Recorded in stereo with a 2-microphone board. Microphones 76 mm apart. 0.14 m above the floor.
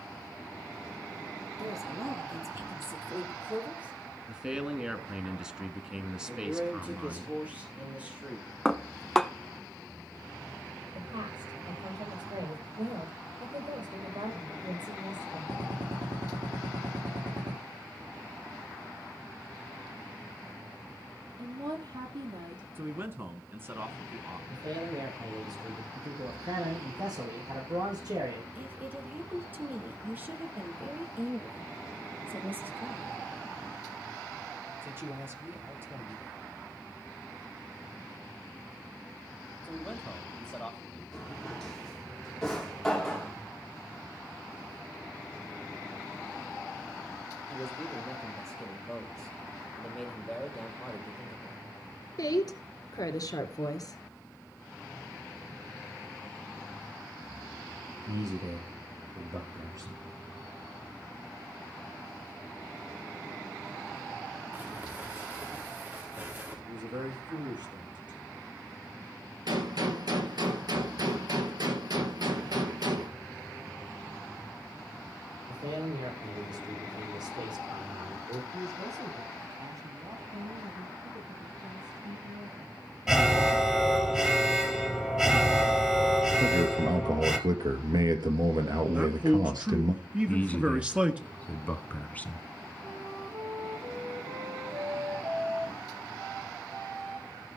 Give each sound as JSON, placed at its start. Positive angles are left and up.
{"t": 1.6, "sound": "a woman speaking", "side_deg": -55, "distance_m": 3.5}
{"t": 4.3, "sound": "a man speaking", "side_deg": -10, "distance_m": 1.5}
{"t": 6.3, "sound": "a man speaking", "side_deg": -15, "distance_m": 4.5}
{"t": 8.7, "sound": "dishes clattering", "side_deg": 5, "distance_m": 0.8}
{"t": 10.9, "sound": "a woman speaking", "side_deg": -75, "distance_m": 7.5}
{"t": 15.5, "sound": "a gunshot", "side_deg": -65, "distance_m": 4.0}
{"t": 21.4, "sound": "a woman speaking", "side_deg": -65, "distance_m": 3.5}
{"t": 22.8, "sound": "a man speaking", "side_deg": -30, "distance_m": 1.8}
{"t": 24.5, "sound": "a man speaking", "side_deg": -65, "distance_m": 5.5}
{"t": 25.9, "sound": "a man speaking", "side_deg": -70, "distance_m": 7.0}
{"t": 28.6, "sound": "a woman speaking", "side_deg": -25, "distance_m": 2.5}
{"t": 34.8, "sound": "a man speaking", "side_deg": -30, "distance_m": 2.5}
{"t": 39.6, "sound": "a man speaking", "side_deg": 10, "distance_m": 4.5}
{"t": 41.1, "sound": "a drawer", "side_deg": 5, "distance_m": 4.0}
{"t": 47.5, "sound": "a man speaking", "side_deg": 5, "distance_m": 4.5}
{"t": 52.2, "sound": "a woman speaking", "side_deg": 55, "distance_m": 2.0}
{"t": 58.1, "sound": "a man speaking", "side_deg": -50, "distance_m": 2.5}
{"t": 64.5, "sound": "crumpling", "side_deg": -25, "distance_m": 4.5}
{"t": 66.7, "sound": "a man speaking", "side_deg": -85, "distance_m": 8.0}
{"t": 69.5, "sound": "a gunshot", "side_deg": -65, "distance_m": 2.5}
{"t": 75.5, "sound": "a man speaking", "side_deg": -75, "distance_m": 6.0}
{"t": 78.5, "sound": "a man speaking", "side_deg": -50, "distance_m": 3.5}
{"t": 80.3, "sound": "a woman speaking", "side_deg": -80, "distance_m": 10.0}
{"t": 83.1, "sound": "an alarm", "side_deg": -5, "distance_m": 2.0}
{"t": 86.4, "sound": "a man speaking", "side_deg": -60, "distance_m": 2.5}
{"t": 88.9, "sound": "a man speaking", "side_deg": -15, "distance_m": 1.4}
{"t": 90.3, "sound": "a man speaking", "side_deg": 20, "distance_m": 1.0}
{"t": 92.8, "sound": "a flute", "side_deg": -75, "distance_m": 4.5}